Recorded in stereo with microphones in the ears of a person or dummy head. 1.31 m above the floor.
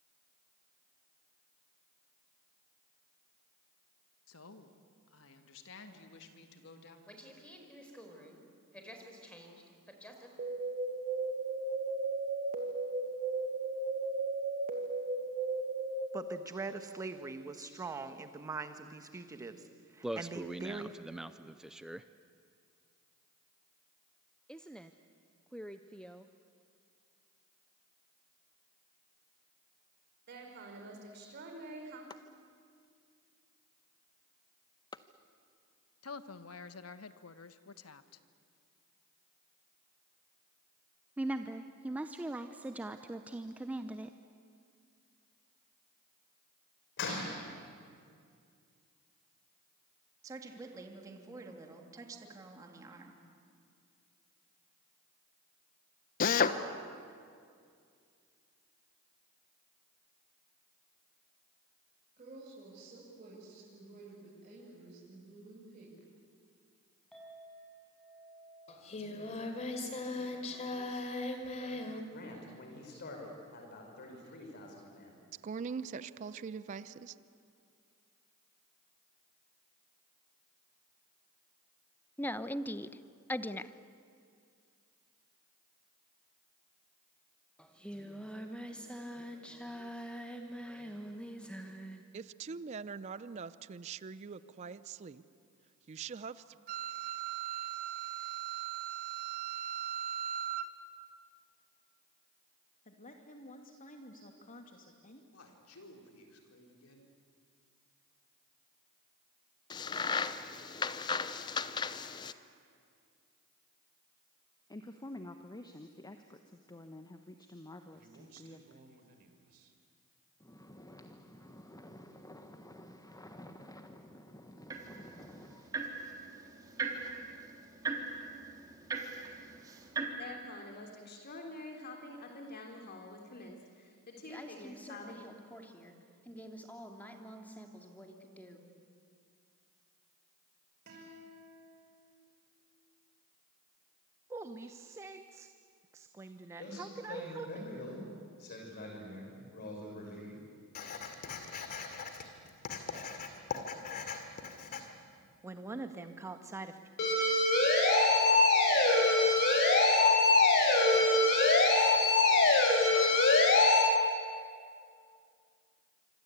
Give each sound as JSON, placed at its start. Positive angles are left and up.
{"t": 4.3, "sound": "a woman speaking", "side_deg": 75, "distance_m": 1.9}
{"t": 7.1, "sound": "a woman speaking", "side_deg": 5, "distance_m": 5.0}
{"t": 10.4, "sound": "an alarm", "side_deg": -45, "distance_m": 2.5}
{"t": 16.1, "sound": "a woman speaking", "side_deg": -20, "distance_m": 1.2}
{"t": 20.0, "sound": "a man speaking", "side_deg": 0, "distance_m": 0.5}
{"t": 24.5, "sound": "a woman speaking", "side_deg": 5, "distance_m": 0.6}
{"t": 30.3, "sound": "a woman speaking", "side_deg": -60, "distance_m": 5.0}
{"t": 32.1, "sound": "chopping", "side_deg": 25, "distance_m": 0.7}
{"t": 36.0, "sound": "a woman speaking", "side_deg": 80, "distance_m": 1.2}
{"t": 41.2, "sound": "a woman speaking", "side_deg": -10, "distance_m": 0.8}
{"t": 47.0, "sound": "a door slam", "side_deg": 65, "distance_m": 4.0}
{"t": 50.2, "sound": "a woman speaking", "side_deg": -20, "distance_m": 3.0}
{"t": 56.2, "sound": "a drill", "side_deg": 45, "distance_m": 1.2}
{"t": 62.2, "sound": "a woman speaking", "side_deg": -40, "distance_m": 6.5}
{"t": 67.1, "sound": "a clink", "side_deg": 0, "distance_m": 7.0}
{"t": 68.7, "sound": "singing", "side_deg": 35, "distance_m": 3.0}
{"t": 72.1, "sound": "a man speaking", "side_deg": 60, "distance_m": 5.0}
{"t": 75.3, "sound": "a woman speaking", "side_deg": -45, "distance_m": 0.8}
{"t": 82.2, "sound": "a woman speaking", "side_deg": 10, "distance_m": 0.9}
{"t": 87.6, "sound": "singing", "side_deg": 5, "distance_m": 1.7}
{"t": 92.1, "sound": "a woman speaking", "side_deg": -35, "distance_m": 0.8}
{"t": 96.7, "sound": "a flute", "side_deg": -50, "distance_m": 1.5}
{"t": 102.8, "sound": "a woman speaking", "side_deg": 40, "distance_m": 2.5}
{"t": 105.3, "sound": "a man speaking", "side_deg": 80, "distance_m": 4.0}
{"t": 109.7, "sound": "a crack", "side_deg": 25, "distance_m": 0.9}
{"t": 114.7, "sound": "a woman speaking", "side_deg": 20, "distance_m": 1.0}
{"t": 117.9, "sound": "a man speaking", "side_deg": -55, "distance_m": 4.5}
{"t": 120.4, "sound": "snoring", "side_deg": 20, "distance_m": 1.5}
{"t": 124.7, "sound": "ticking", "side_deg": -25, "distance_m": 3.5}
{"t": 130.2, "sound": "a woman speaking", "side_deg": 50, "distance_m": 3.5}
{"t": 134.3, "sound": "a woman speaking", "side_deg": 10, "distance_m": 3.0}
{"t": 140.9, "sound": "a guitar", "side_deg": -55, "distance_m": 5.5}
{"t": 144.3, "sound": "a woman speaking", "side_deg": -15, "distance_m": 0.9}
{"t": 146.6, "sound": "a man speaking", "side_deg": 55, "distance_m": 7.0}
{"t": 150.8, "sound": "writing", "side_deg": 50, "distance_m": 2.0}
{"t": 155.4, "sound": "a woman speaking", "side_deg": -15, "distance_m": 1.6}
{"t": 157.0, "sound": "a siren", "side_deg": 50, "distance_m": 7.5}